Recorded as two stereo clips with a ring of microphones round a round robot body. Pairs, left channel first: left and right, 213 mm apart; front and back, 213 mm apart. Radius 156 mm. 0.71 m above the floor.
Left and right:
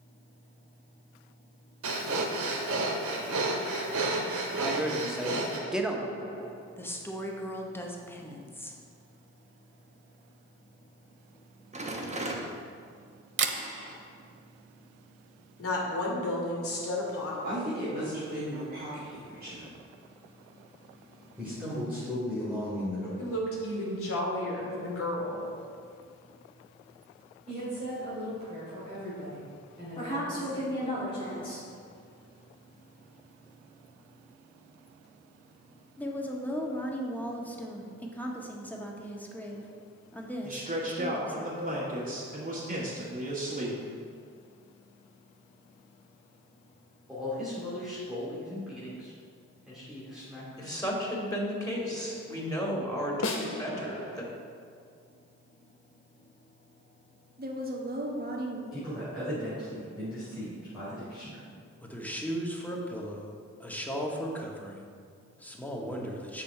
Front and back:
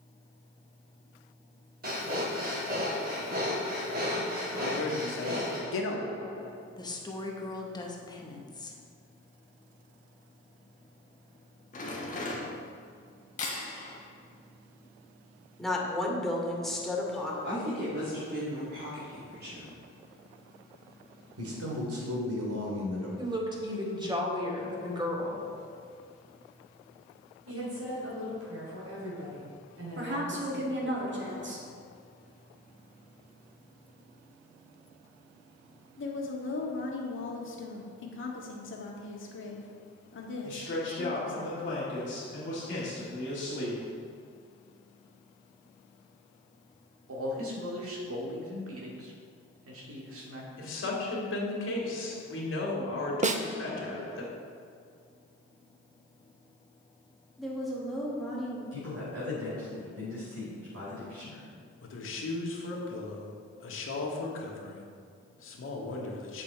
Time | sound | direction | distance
1.8 | breathing | 120° right | 0.6 m
4.6 | a man speaking | 5° right | 1.3 m
6.8 | a woman speaking | 30° left | 1.0 m
11.7 | a rattle | 40° right | 1.1 m
13.4 | a camera shutter | 65° right | 0.8 m
15.6 | a woman speaking | 90° left | 2 m
17.4 | a woman speaking | 135° right | 2 m
21.4 | a man speaking | 175° right | 2 m
23.2 | a woman speaking | 110° left | 2.5 m
27.5 | a woman speaking | 155° right | 2.5 m
30.0 | a woman speaking | 160° left | 2.0 m
36.0 | a woman speaking | 10° left | 1.5 m
40.4 | a man speaking | 55° right | 1.5 m
47.1 | a man speaking | straight behind | 1.7 m
50.6 | a woman speaking | 15° left | 2.5 m
53.2 | a snare drum | 125° left | 0.6 m
57.4 | a woman speaking | 90° right | 1.2 m
58.7 | a man speaking | 175° right | 3 m
61.8 | a man speaking | 10° left | 1.4 m